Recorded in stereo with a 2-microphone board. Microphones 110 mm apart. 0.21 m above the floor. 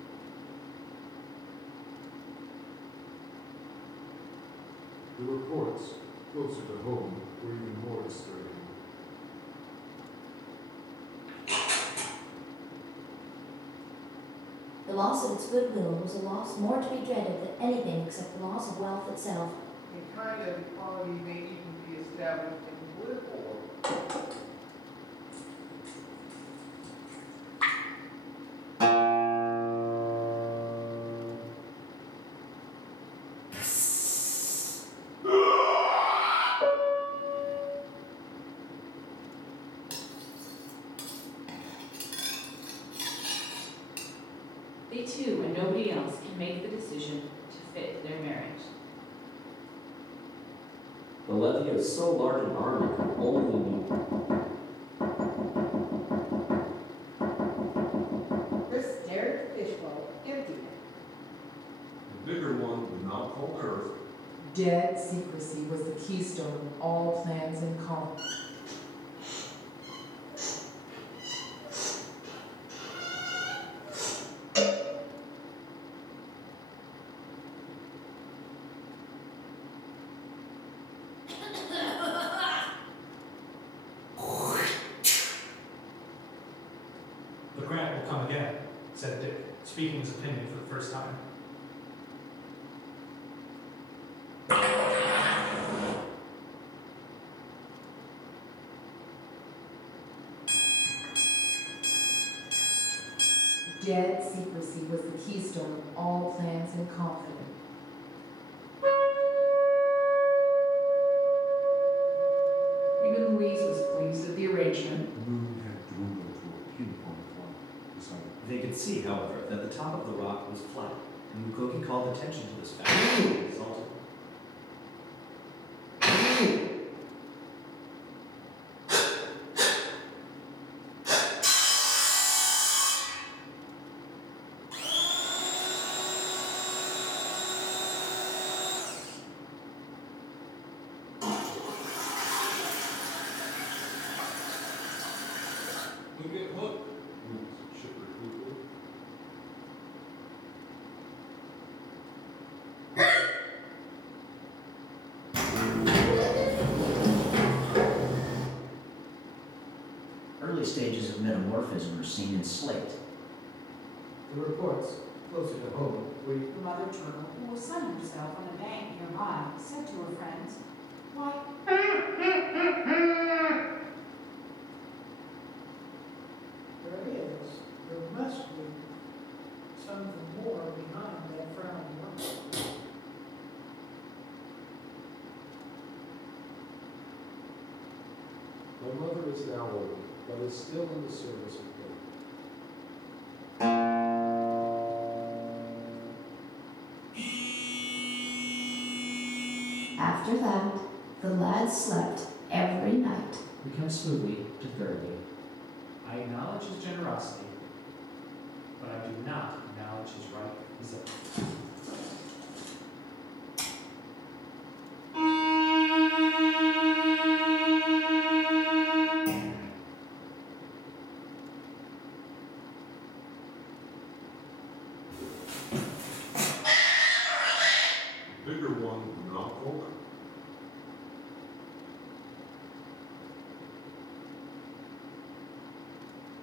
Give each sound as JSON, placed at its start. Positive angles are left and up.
{"t": 5.2, "sound": "a man speaking", "side_deg": -30, "distance_m": 1.7}
{"t": 11.3, "sound": "tearing paper", "side_deg": 75, "distance_m": 1.1}
{"t": 14.9, "sound": "a woman speaking", "side_deg": -20, "distance_m": 1.0}
{"t": 19.9, "sound": "a man speaking", "side_deg": 30, "distance_m": 1.3}
{"t": 23.8, "sound": "a crack", "side_deg": 10, "distance_m": 1.3}
{"t": 28.8, "sound": "a guitar", "side_deg": -50, "distance_m": 1.7}
{"t": 33.5, "sound": "a hiss", "side_deg": 15, "distance_m": 0.7}
{"t": 35.2, "sound": "a shout", "side_deg": -40, "distance_m": 1.7}
{"t": 36.6, "sound": "a piano", "side_deg": -5, "distance_m": 0.7}
{"t": 39.9, "sound": "cutlery clinking", "side_deg": -15, "distance_m": 0.6}
{"t": 44.9, "sound": "a woman speaking", "side_deg": 15, "distance_m": 1.8}
{"t": 51.3, "sound": "a man speaking", "side_deg": 5, "distance_m": 1.6}
{"t": 52.8, "sound": "knocking", "side_deg": 50, "distance_m": 1.1}
{"t": 58.7, "sound": "a woman speaking", "side_deg": 60, "distance_m": 1.9}
{"t": 62.1, "sound": "a man speaking", "side_deg": -40, "distance_m": 1.2}
{"t": 64.4, "sound": "a woman speaking", "side_deg": 20, "distance_m": 1.2}
{"t": 68.2, "sound": "a squeak", "side_deg": 20, "distance_m": 1.6}
{"t": 74.5, "sound": "a cowbell", "side_deg": -20, "distance_m": 1.6}
{"t": 81.3, "sound": "a cough", "side_deg": 5, "distance_m": 1.5}
{"t": 84.2, "sound": "throat clearing", "side_deg": 70, "distance_m": 1.7}
{"t": 87.6, "sound": "a man speaking", "side_deg": 20, "distance_m": 1.7}
{"t": 94.5, "sound": "a splash", "side_deg": -35, "distance_m": 1.1}
{"t": 100.5, "sound": "an alarm clock", "side_deg": 45, "distance_m": 0.5}
{"t": 103.7, "sound": "a woman speaking", "side_deg": -20, "distance_m": 1.2}
{"t": 108.8, "sound": "a trumpet", "side_deg": -60, "distance_m": 1.2}
{"t": 113.0, "sound": "a woman speaking", "side_deg": -15, "distance_m": 1.5}
{"t": 115.1, "sound": "a man speaking", "side_deg": 0, "distance_m": 1.0}
{"t": 118.4, "sound": "a man speaking", "side_deg": 15, "distance_m": 1.0}
{"t": 122.8, "sound": "a drill", "side_deg": 10, "distance_m": 1.9}
{"t": 128.9, "sound": "breathing", "side_deg": -35, "distance_m": 1.0}
{"t": 131.4, "sound": "sawing", "side_deg": 5, "distance_m": 1.0}
{"t": 134.7, "sound": "a blender", "side_deg": 25, "distance_m": 0.6}
{"t": 141.2, "sound": "a toilet flushing", "side_deg": -35, "distance_m": 0.8}
{"t": 146.1, "sound": "a man speaking", "side_deg": 30, "distance_m": 1.3}
{"t": 153.0, "sound": "breathing", "side_deg": 30, "distance_m": 0.6}
{"t": 155.3, "sound": "a sliding door", "side_deg": -55, "distance_m": 0.5}
{"t": 160.4, "sound": "a man speaking", "side_deg": 15, "distance_m": 1.0}
{"t": 164.3, "sound": "a man speaking", "side_deg": -50, "distance_m": 1.8}
{"t": 166.5, "sound": "a woman speaking", "side_deg": 35, "distance_m": 2.0}
{"t": 171.7, "sound": "laughter", "side_deg": 0, "distance_m": 1.6}
{"t": 176.8, "sound": "a man speaking", "side_deg": -5, "distance_m": 1.8}
{"t": 182.2, "sound": "writing", "side_deg": -35, "distance_m": 1.4}
{"t": 188.8, "sound": "a man speaking", "side_deg": -20, "distance_m": 1.2}
{"t": 193.6, "sound": "a guitar", "side_deg": -30, "distance_m": 1.0}
{"t": 197.1, "sound": "a phone buzzing", "side_deg": 30, "distance_m": 1.9}
{"t": 200.0, "sound": "a woman speaking", "side_deg": -10, "distance_m": 1.0}
{"t": 203.6, "sound": "a man speaking", "side_deg": -25, "distance_m": 1.5}
{"t": 206.0, "sound": "a man speaking", "side_deg": -20, "distance_m": 1.2}
{"t": 211.1, "sound": "a drawer", "side_deg": -65, "distance_m": 1.1}
{"t": 213.6, "sound": "scissors", "side_deg": 35, "distance_m": 1.3}
{"t": 215.1, "sound": "a violin", "side_deg": -50, "distance_m": 1.1}
{"t": 219.3, "sound": "a clunk", "side_deg": 20, "distance_m": 0.9}
{"t": 225.1, "sound": "footsteps", "side_deg": -80, "distance_m": 1.8}
{"t": 226.6, "sound": "a shout", "side_deg": 30, "distance_m": 1.8}
{"t": 228.3, "sound": "a man speaking", "side_deg": -45, "distance_m": 1.6}